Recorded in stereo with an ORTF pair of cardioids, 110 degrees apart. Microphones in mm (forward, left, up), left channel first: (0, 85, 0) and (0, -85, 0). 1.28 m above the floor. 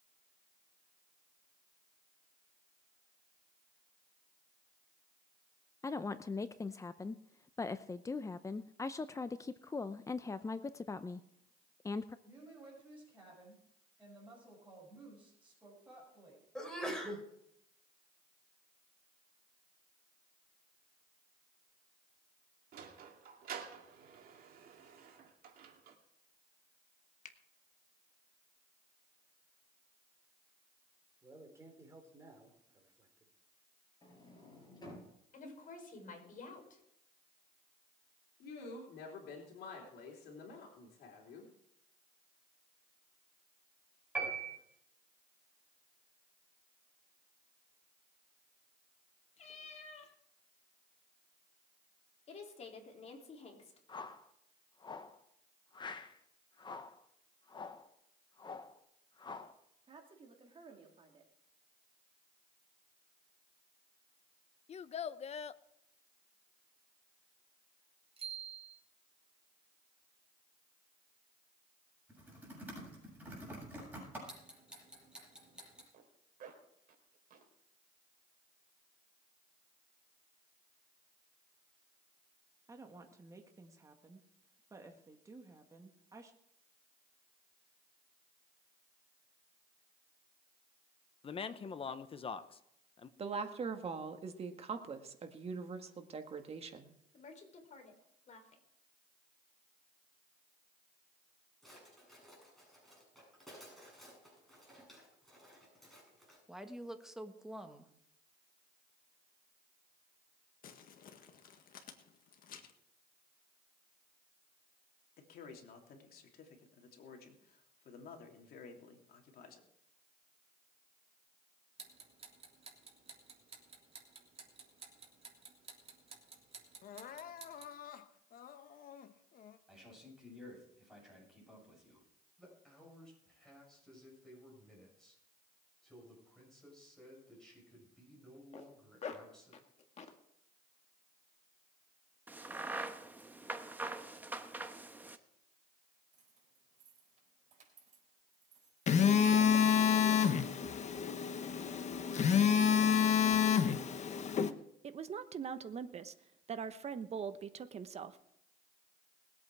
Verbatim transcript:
I don't want to make things happen, but if they do happen, I shall try to keep cool and have my wits about me. And per- Newman went to his cabin, and the mussel called Moose spoke thoughtfully. Well, it can't be helped now, I reflected. And of course he might be out. You've never been to my place in the mountains, have you? It is stated that Nancy Hengst... Perhaps if you look in her room, you'll find it. You go, girl! I don't want to make things happen, but if they do happen, I sh- The man came along with his ox. And the laughter of all is the accomplice of universal degradation. The merchant departed, laughing. Why do you look so glum? It carries an authentic certificate of its origin, for the mother invariably occupies it. I shall sink to the earth if I try to keep up with you. The hours passed as if they were minutes, till the princess said that she could be no longer absent. It was not to Mount Olympus that our friend Bold betook himself,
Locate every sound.
5.8 s a woman speaking: 20° left, 0.6 m
12.2 s a woman speaking: 10° right, 6 m
16.6 s a sneeze: 5° left, 4.5 m
22.7 s a sliding door: 60° right, 2.5 m
27.2 s a finger snap: 45° left, 1.3 m
31.2 s a man speaking: 15° right, 4 m
34.0 s a sliding door: 25° left, 6.5 m
35.3 s a woman speaking: 50° left, 6 m
38.4 s a woman speaking: 65° left, 3.5 m
44.1 s a piano: 5° right, 8.5 m
49.4 s a cat meowing: 45° left, 4 m
52.3 s a woman speaking: 40° left, 4 m
53.9 s a whoosh: 25° left, 1.2 m
59.9 s a woman speaking: 30° right, 2.5 m
64.7 s a child speaking: 40° left, 0.8 m
68.2 s a bicycle bell: 35° right, 4.5 m
72.1 s typing on a keyboard: 10° right, 7.5 m
74.3 s ticking: 5° right, 6.5 m
75.9 s a zipper: 55° right, 3 m
82.7 s a woman speaking: 15° right, 1.9 m
91.2 s a man speaking: 35° left, 1.1 m
93.2 s a woman speaking: 35° right, 1.8 m
97.1 s a woman speaking: 45° left, 4 m
101.6 s a drawer: straight ahead, 7.5 m
106.5 s a woman speaking: straight ahead, 1.5 m
110.6 s crumpling: 60° left, 1.7 m
115.2 s a man speaking: 60° left, 3 m
121.8 s ticking: 35° right, 3 m
126.8 s crying: 55° left, 1.1 m
129.7 s a man speaking: straight ahead, 9 m
132.4 s a man speaking: 5° left, 6.5 m
138.5 s a zipper: 40° left, 1.8 m
142.3 s a crack: 10° right, 1.0 m
146.1 s keys jangling: 45° right, 4.5 m
148.9 s a phone buzzing: 40° left, 1.0 m
154.8 s a woman speaking: 40° right, 1.0 m